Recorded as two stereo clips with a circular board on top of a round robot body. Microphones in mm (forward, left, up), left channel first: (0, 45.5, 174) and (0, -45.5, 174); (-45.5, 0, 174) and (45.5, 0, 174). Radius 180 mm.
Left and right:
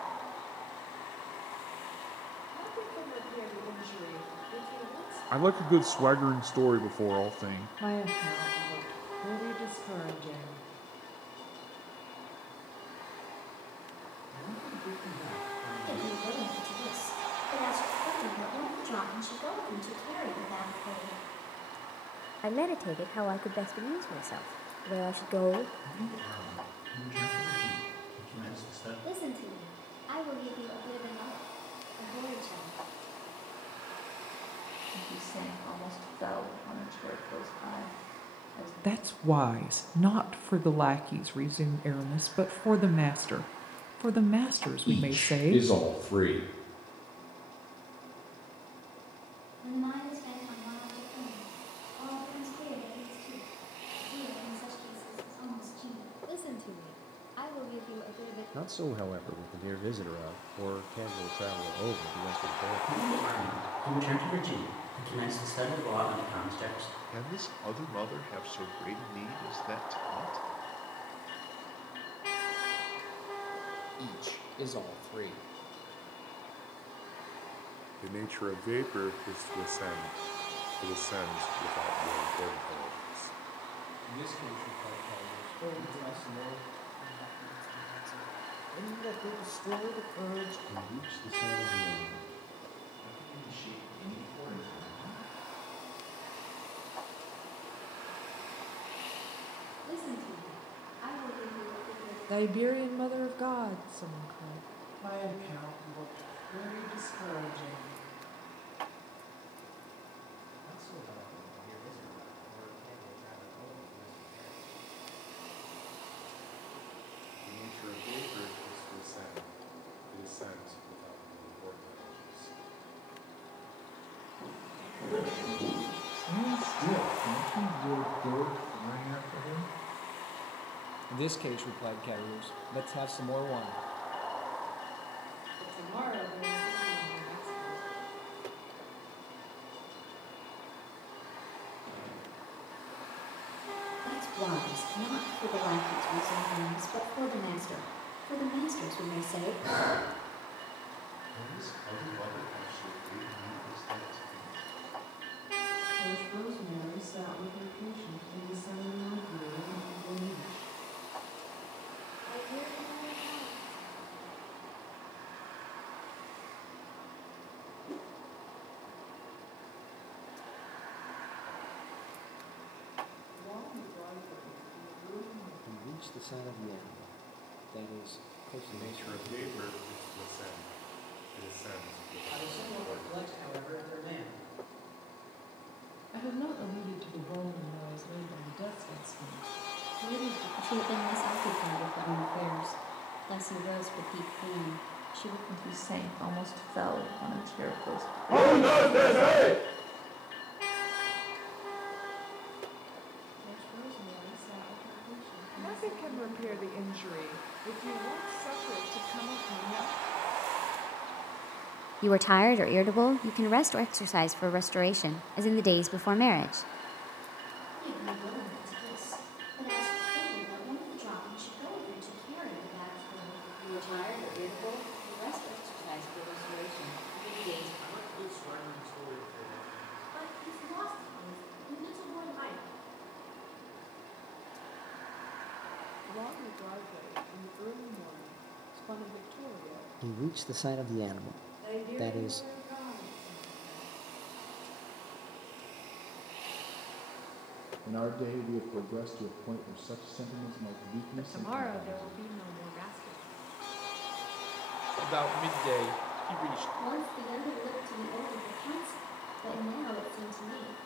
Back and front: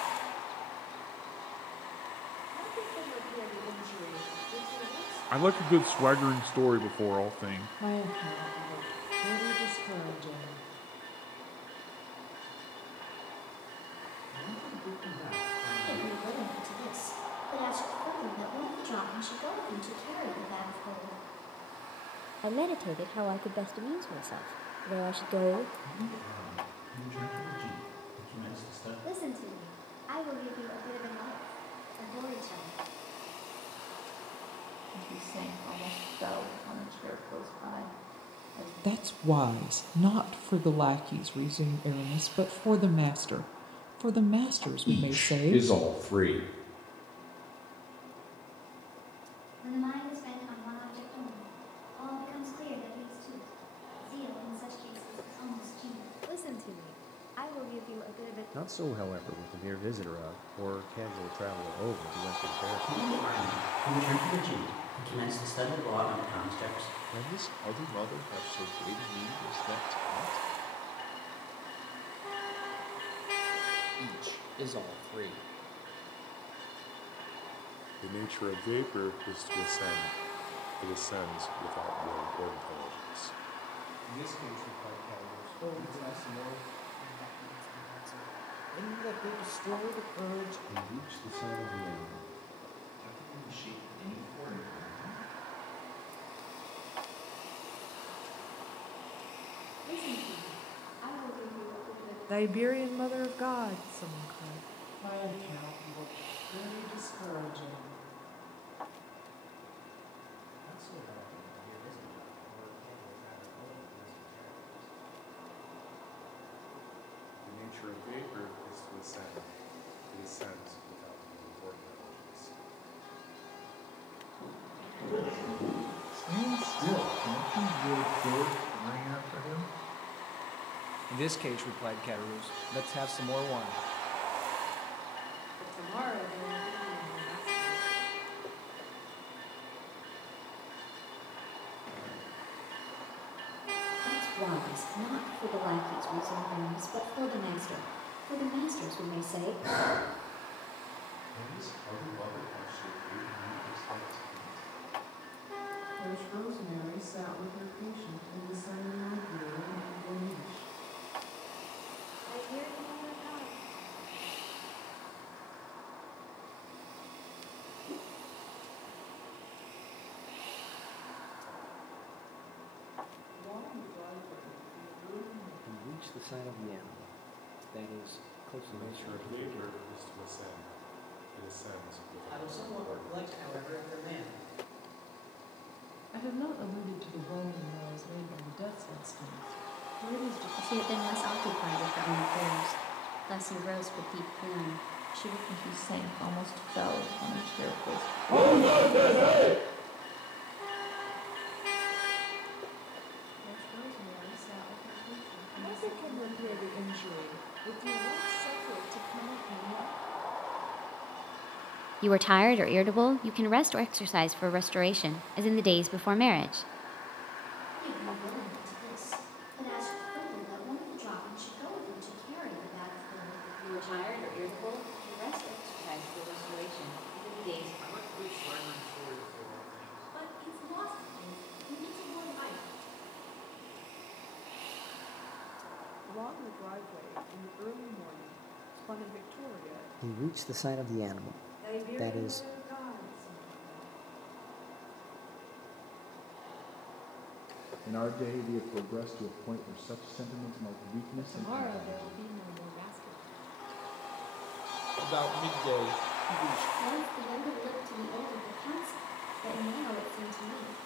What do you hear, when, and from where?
2.5 s a woman speaking: 125° left, 4.5 m
5.3 s a man speaking: 65° right, 0.5 m
7.8 s a woman speaking: 165° left, 1.1 m
14.3 s a man speaking: 130° left, 5 m
15.8 s a woman speaking: 145° left, 5.5 m
22.4 s a woman speaking: 25° left, 0.6 m
25.8 s a man speaking: 170° right, 5.5 m
29.0 s a woman speaking: 60° right, 3 m
34.9 s a woman speaking: 40° left, 3 m
38.8 s a woman speaking: 20° right, 0.6 m
44.9 s a man speaking: 125° left, 1.4 m
49.6 s a woman speaking: 105° right, 9.5 m
56.3 s a woman speaking: 120° left, 1.8 m
58.5 s a man speaking: 50° right, 0.6 m
62.9 s a man speaking: 140° right, 5.5 m
67.1 s a man speaking: 170° left, 1.1 m
74.0 s a man speaking: 45° left, 1.2 m
78.0 s a man speaking: 155° right, 0.6 m
84.1 s a man speaking: 120° right, 3 m
85.6 s a man speaking: 135° left, 1.5 m
90.7 s a man speaking: 115° left, 3 m
93.0 s a man speaking: 80° right, 9 m
99.9 s a woman speaking: 140° right, 3.5 m
102.3 s a woman speaking: 65° right, 1.0 m
105.0 s a woman speaking: 155° right, 5 m
110.7 s a man speaking: 140° right, 6.5 m
117.5 s a man speaking: 120° right, 2.5 m
124.4 s footsteps: 165° right, 4 m; by 126.0 s straight behind, 3.5 m
126.1 s a man speaking: 85° left, 1.9 m
131.1 s a man speaking: 95° left, 0.9 m
135.6 s a woman speaking: 95° right, 2.5 m
141.9 s a gunshot: 100° right, 2.5 m
144.1 s a woman speaking: 45° left, 3.5 m
149.6 s breathing: 120° right, 9 m
151.3 s a man speaking: 130° right, 7.5 m
156.0 s a woman speaking: 115° right, 7.5 m
162.3 s a woman speaking: 115° left, 4 m
167.9 s a whoosh: straight ahead, 1.5 m
173.4 s a woman speaking: 130° left, 5 m
175.7 s a man speaking: 75° left, 1.7 m
178.7 s a man speaking: 20° left, 2.5 m
182.3 s a man speaking: 55° right, 5 m
186.1 s a woman speaking: 130° left, 2.5 m
190.6 s a woman speaking: 95° left, 1.7 m
195.5 s a woman speaking: 145° right, 2.0 m
198.3 s a shout: straight ahead, 0.6 m
203.4 s a woman speaking: 120° right, 2.5 m
205.6 s a woman speaking: 10° right, 1.2 m
212.0 s a woman speaking: 65° left, 0.5 m
217.8 s a woman speaking: 120° right, 8.5 m
223.6 s a woman speaking: 115° left, 3.5 m
227.8 s a man speaking: 70° right, 4.5 m
230.1 s a woman speaking: 140° right, 4.5 m
236.1 s a woman speaking: 70° right, 2.0 m
240.0 s a man speaking: 50° right, 0.7 m
241.6 s a woman speaking: 115° right, 4 m
247.8 s a man speaking: 105° right, 1.4 m
251.2 s a woman speaking: 10° right, 1.6 m
255.0 s a man speaking: 170° right, 1.2 m
256.8 s a woman speaking: 130° left, 2.5 m